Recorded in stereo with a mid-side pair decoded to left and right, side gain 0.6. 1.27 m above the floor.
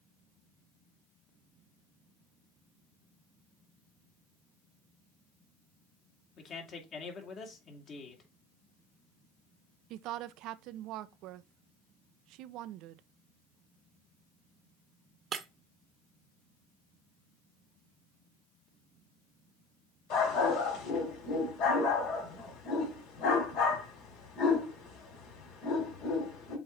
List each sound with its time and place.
6.4 s a man speaking: 45° left, 2.5 m
9.9 s a woman speaking: 65° right, 0.5 m
15.3 s breaking glass: 40° right, 1.1 m
20.1 s a dog barking: 70° left, 3 m